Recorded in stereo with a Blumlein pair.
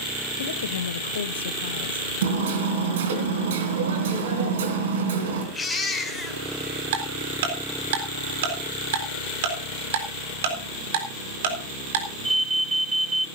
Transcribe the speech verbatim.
Look at him with a cold surprise.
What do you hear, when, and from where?
0.4 s a woman speaking: 65° left, 1.0 m
2.2 s hammering: 60° right, 3 m
5.5 s a baby crying: 10° left, 3 m
6.9 s ticking: 55° right, 4 m
12.2 s an alarm: 5° right, 0.5 m